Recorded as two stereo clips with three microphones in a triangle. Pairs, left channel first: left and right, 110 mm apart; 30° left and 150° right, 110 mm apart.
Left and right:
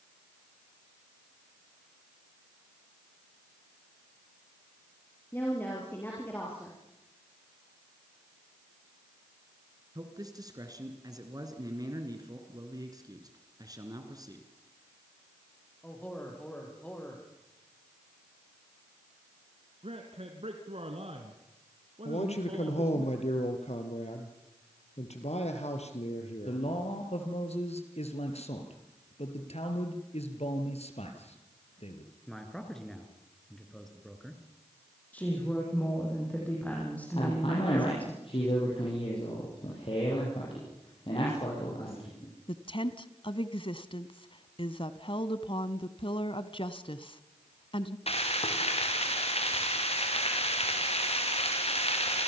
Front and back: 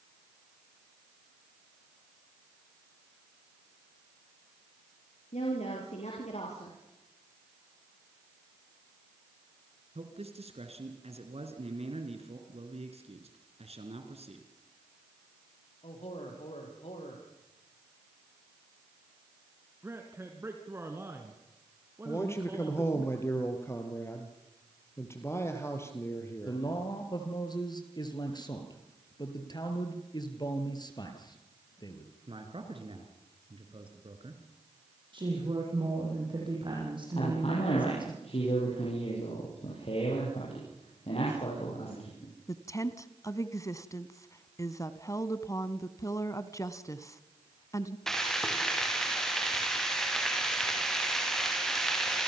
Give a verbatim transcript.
No, no, say nothing at all, sir. Hope this discretion, as it was in a manner needful, will be excused. I shall now proceed. Oh, horror, horror, horror. Grant can't break through our line. When I want you to come home, my dear old comrade, and to buy a house near here. The law of Moses is like salt, but the Talmud is balmy spice, David. My property now, interposed the broker. She's worth more than fifty pounds. And I'm all right. She's over twenty years old, with hair and body, and asphalt as the tent of existence is upheld upon the pillar of justice, and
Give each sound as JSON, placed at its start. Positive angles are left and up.
{"t": 5.3, "sound": "a woman speaking", "azimuth_deg": 20, "distance_m": 6.0}
{"t": 9.9, "sound": "a man speaking", "azimuth_deg": -145, "distance_m": 3.0}
{"t": 15.8, "sound": "a man speaking", "azimuth_deg": 15, "distance_m": 8.0}
{"t": 19.8, "sound": "a man speaking", "azimuth_deg": -85, "distance_m": 2.5}
{"t": 22.1, "sound": "a man speaking", "azimuth_deg": 95, "distance_m": 4.5}
{"t": 26.4, "sound": "a man speaking", "azimuth_deg": 80, "distance_m": 5.0}
{"t": 32.3, "sound": "a man speaking", "azimuth_deg": 175, "distance_m": 4.0}
{"t": 35.1, "sound": "a woman speaking", "azimuth_deg": 165, "distance_m": 8.0}
{"t": 37.1, "sound": "a man speaking", "azimuth_deg": 55, "distance_m": 9.5}
{"t": 42.5, "sound": "a woman speaking", "azimuth_deg": 80, "distance_m": 1.5}
{"t": 48.1, "sound": "frying", "azimuth_deg": 115, "distance_m": 5.0}